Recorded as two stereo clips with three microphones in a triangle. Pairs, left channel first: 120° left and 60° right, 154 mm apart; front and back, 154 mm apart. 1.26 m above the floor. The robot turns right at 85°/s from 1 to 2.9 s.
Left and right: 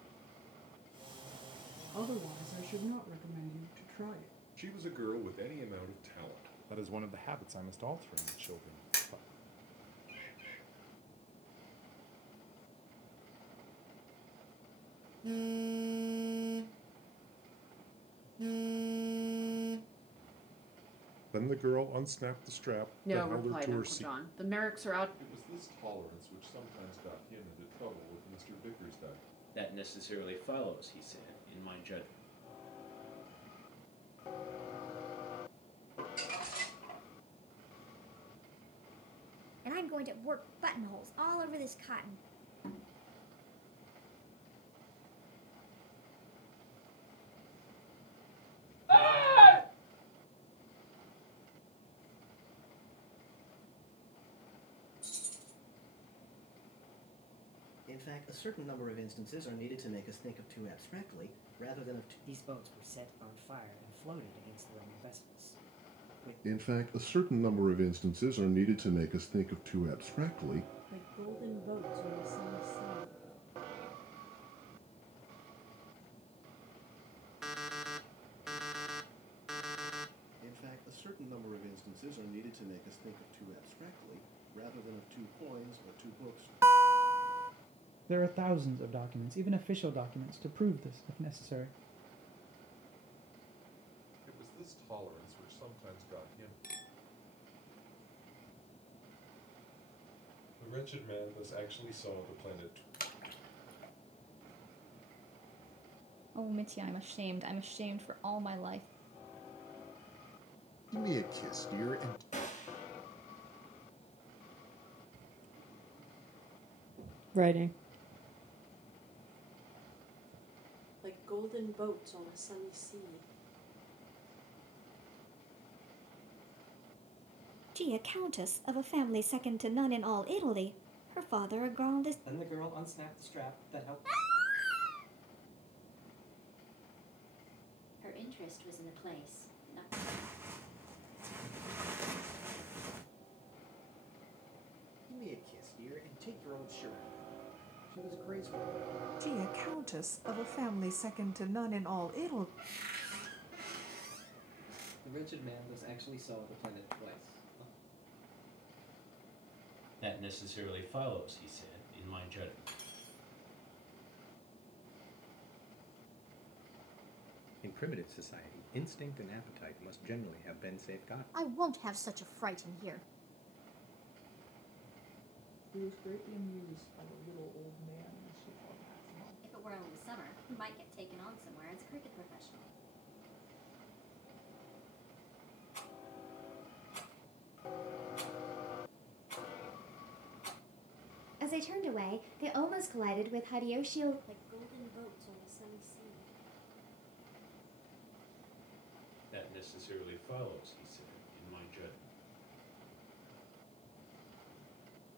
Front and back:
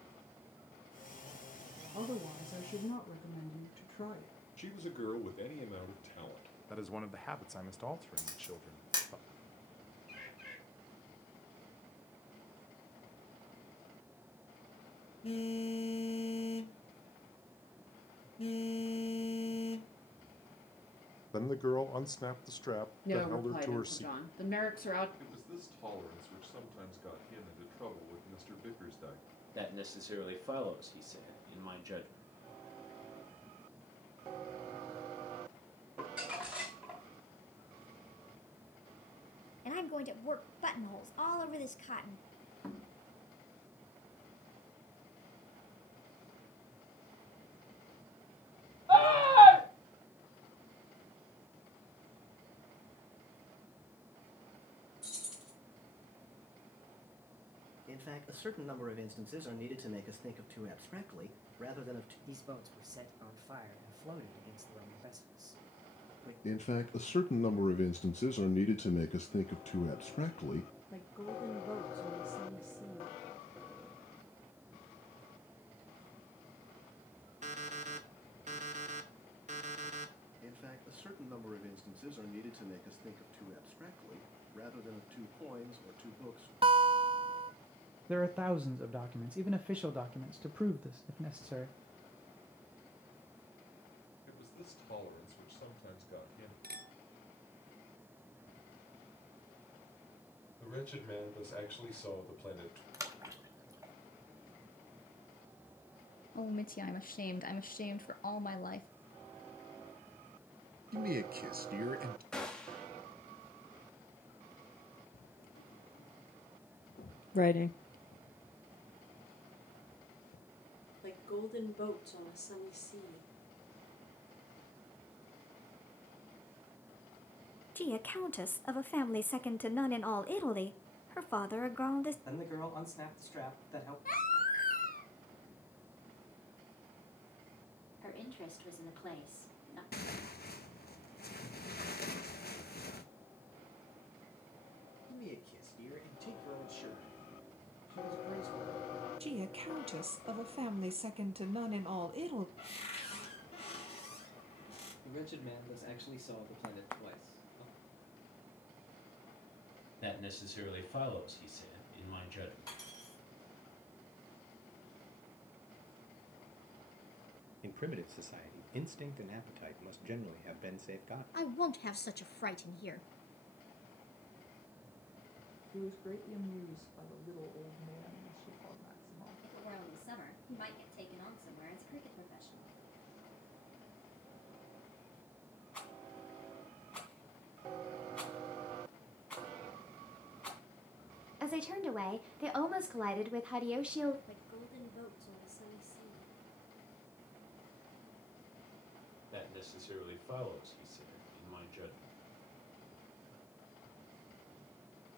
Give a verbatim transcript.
Otherwise, I should not recommend you to try it. She was a girl with any amount of talent. That is one of the habits I must alter in the children. Then the girl unsnapped the strap no, that held her to her seat. John. The Merricks are out. It was this tolerance which sometimes got him into trouble with Mister Bickersdyke. That necessarily follows, he said, in my judgment. And I'm going to work buttonholes all over this cotton. In fact, a certain number of instances are needed to make us think of two abstractly, rather than of two... These boats were set on fire and floated against the Roman precipice. In fact, a certain number of instances are needed to make us think of two abstractly, like golden boats on the sunny sea. In fact, a certain number of instances are needed to make us think of two abstractly, rather than of two coins or two books. There are thousands of documents, even official documents, to prove this, if necessary. It was this tolerance which sometimes got him. The wretched man thus actually saw the planet. Oh, Mitya, I'm ashamed. I'm ashamed for all my life. Give me a kiss, dear, and... Writing. Like golden boats on a sunny sea. She a countess of a family second to none in all Italy. Her father a grand... Then the girl unsnapped the strap that helped... Her interest was in the place, not... Give me a kiss, dear, and take your own shirt. She was graceful. She a countess of a family second to none in all Italy. The wretched man thus actually saw the planet twice. That necessarily follows, he said, in my judgment. In primitive society, instinct and appetite must generally have been safeguarded. I won't have such a fright in here. He was greatly amused by the little old man, she called Maximo. If it were only summer, he might get taken on somewhere as a cricket professional. As they turned away, they almost collided with Hideyoshi, like golden boats on the sunny sea. That necessarily follows, he said, in my judgment.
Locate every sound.
1.9 s a woman speaking: 135° right, 1.6 m; by 4.3 s 50° right, 1.6 m
4.6 s a man speaking: 45° right, 1.5 m
6.7 s a man speaking: 90° right, 0.6 m
8.2 s a camera shutter: 115° left, 1.7 m
10.1 s a bird: 90° left, 3.5 m
15.2 s a phone buzzing: 15° right, 0.5 m
21.3 s a man speaking: 65° right, 0.6 m
23.1 s a woman speaking: 30° left, 1.8 m
25.2 s a man speaking: 95° right, 1.9 m
29.6 s a man speaking: 110° left, 2.0 m
36.0 s crumpling: 95° left, 3.5 m
39.6 s a woman speaking: 40° right, 0.8 m
42.6 s knocking: 85° left, 3 m
48.9 s a scream: 120° left, 3 m
55.0 s keys jangling: 90° left, 3.5 m
57.9 s a man speaking: 100° left, 1.8 m
62.3 s a man speaking: 115° right, 1.2 m
66.4 s a man speaking: 40° right, 0.6 m
70.9 s a woman speaking: 80° right, 0.9 m
77.4 s an alarm clock: 145° right, 0.9 m
80.4 s a man speaking: 100° right, 1.4 m
86.6 s a guitar: 135° right, 0.6 m
88.1 s a man speaking: 100° right, 0.6 m
94.3 s a man speaking: 10° left, 2.5 m
96.6 s a clink: 155° left, 0.8 m
100.6 s a man speaking: 80° left, 4 m
102.9 s a splash: 110° left, 1.1 m
106.3 s a woman speaking: 20° right, 0.7 m
110.9 s a man speaking: 175° right, 0.8 m
112.3 s a gunshot: 85° left, 1.2 m
115.1 s writing: 25° right, 0.6 m
121.0 s a woman speaking: 5° left, 2.5 m
127.8 s a woman speaking: 75° right, 0.6 m
132.2 s a man speaking: 75° left, 3.5 m
134.1 s a baby crying: 30° left, 0.9 m
138.0 s a woman speaking: 80° left, 3.5 m
139.9 s tearing paper: 15° left, 0.9 m
145.1 s a man speaking: 5° left, 1.7 m
149.2 s a woman speaking: 135° right, 1.0 m
152.6 s a cupboard door: 50° right, 1.6 m
155.0 s a man speaking: 30° right, 2 m
156.6 s a crack: 75° left, 0.6 m
160.0 s a man speaking: 20° right, 3 m
162.7 s cutlery clinking: 65° left, 3 m
167.6 s a man speaking: 140° left, 0.9 m
171.3 s a woman speaking: 10° left, 0.7 m
175.7 s a woman speaking: 75° left, 1.1 m
179.4 s a woman speaking: 35° left, 2 m
185.7 s a rattle: 85° left, 2.5 m
191.4 s a woman speaking: 100° right, 1.4 m
194.3 s a woman speaking: 15° right, 2 m
199.3 s a man speaking: 115° left, 3 m